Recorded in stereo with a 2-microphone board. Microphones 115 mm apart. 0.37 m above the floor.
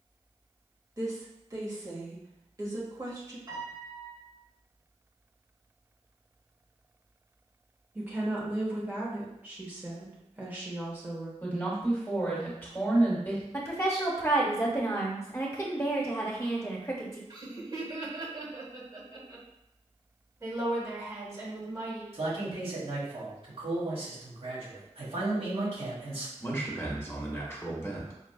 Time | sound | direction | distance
1.0 | a woman speaking | 30° right (ahead or behind) | 1.2 m
3.5 | a piano | 40° right (ahead or behind) | 1.8 m
8.0 | a woman speaking | 15° right (ahead or behind) | 0.9 m
11.4 | a woman speaking | 15° left (ahead or behind) | 1.4 m
13.5 | a woman speaking | 20° left (ahead or behind) | 0.9 m
17.3 | laughter | 35° right (ahead or behind) | 1.1 m
20.4 | a woman speaking | 25° right (ahead or behind) | 1.5 m
22.1 | a man speaking | 55° right (ahead or behind) | 1.9 m
26.4 | a man speaking | 20° left (ahead or behind) | 0.9 m